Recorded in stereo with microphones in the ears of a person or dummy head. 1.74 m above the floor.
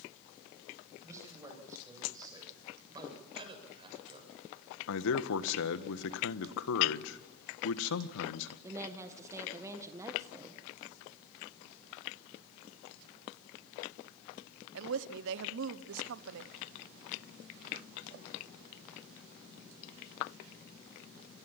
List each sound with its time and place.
1.0 s a man speaking: 15° right (ahead or behind), 8 m; by 4.3 s 25° right (ahead or behind), 6.5 m
4.9 s a man speaking: 75° left (ahead or behind), 1.5 m
8.6 s a woman speaking: 15° right (ahead or behind), 1.6 m
14.8 s a woman speaking: 65° right (ahead or behind), 1.0 m